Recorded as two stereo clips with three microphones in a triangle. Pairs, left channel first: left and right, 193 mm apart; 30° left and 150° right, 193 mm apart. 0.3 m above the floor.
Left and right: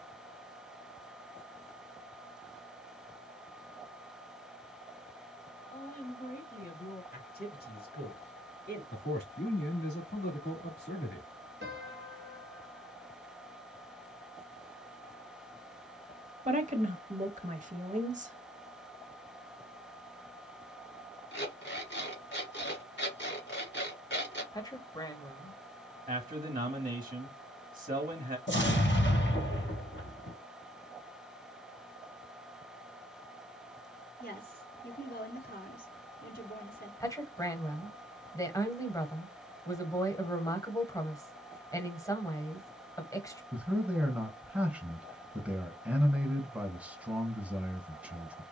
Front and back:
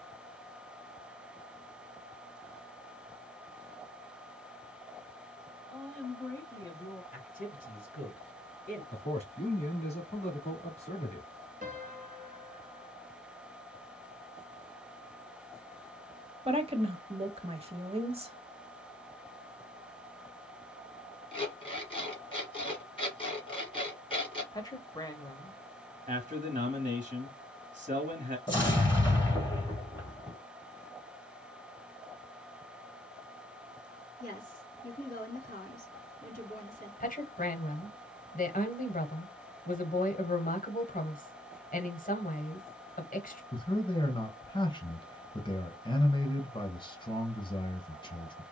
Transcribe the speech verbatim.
I'm greatly of your activities, good. In The forced union is a political absurdity. But I can milk my feelings. Patrick Brantley. After the nomination, Selwyn had. Yes, you can go in the cars, Winterbourne said. Patrick Branwell, their only brother, was a boy of remarkable promise, and in some ways of extra. With her they are not passionate, but they are animated by the strong desire for children.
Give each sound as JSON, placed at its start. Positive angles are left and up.
{"t": 5.7, "sound": "a woman speaking", "azimuth_deg": 120, "distance_m": 1.8}
{"t": 7.1, "sound": "a man speaking", "azimuth_deg": 65, "distance_m": 3.5}
{"t": 8.9, "sound": "a man speaking", "azimuth_deg": 80, "distance_m": 1.9}
{"t": 11.6, "sound": "a piano", "azimuth_deg": -105, "distance_m": 1.2}
{"t": 16.4, "sound": "a woman speaking", "azimuth_deg": -110, "distance_m": 1.1}
{"t": 21.3, "sound": "an alarm clock", "azimuth_deg": 90, "distance_m": 2.5}
{"t": 24.5, "sound": "a woman speaking", "azimuth_deg": 60, "distance_m": 1.0}
{"t": 26.1, "sound": "a man speaking", "azimuth_deg": -120, "distance_m": 1.5}
{"t": 28.5, "sound": "an explosion", "azimuth_deg": 95, "distance_m": 3.0}
{"t": 34.2, "sound": "a woman speaking", "azimuth_deg": 70, "distance_m": 3.0}
{"t": 37.0, "sound": "a woman speaking", "azimuth_deg": 25, "distance_m": 1.2}
{"t": 43.5, "sound": "a man speaking", "azimuth_deg": -10, "distance_m": 1.5}